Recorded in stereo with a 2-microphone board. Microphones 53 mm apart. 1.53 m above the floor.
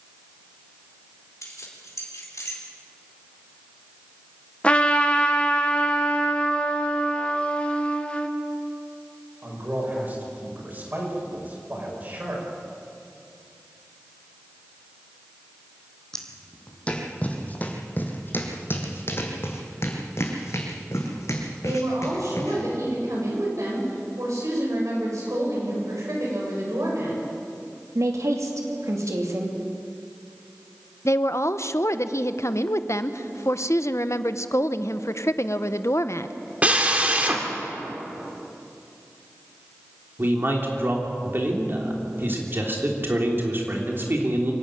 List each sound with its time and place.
1.4 s keys jangling: 75° left (ahead or behind), 4 m
4.6 s a trumpet: 20° left (ahead or behind), 1.4 m
9.4 s a man speaking: 35° right (ahead or behind), 6 m
16.1 s footsteps: 10° left (ahead or behind), 2.5 m; by 22.6 s 70° left (ahead or behind), 4.5 m
21.6 s a woman speaking: 85° right, 8.5 m
27.9 s a woman speaking: 75° right (ahead or behind), 2.5 m
31.1 s a woman speaking: 65° left (ahead or behind), 0.8 m
36.6 s a drill: 30° right (ahead or behind), 1.9 m
40.2 s a man speaking: 40° right (ahead or behind), 3.5 m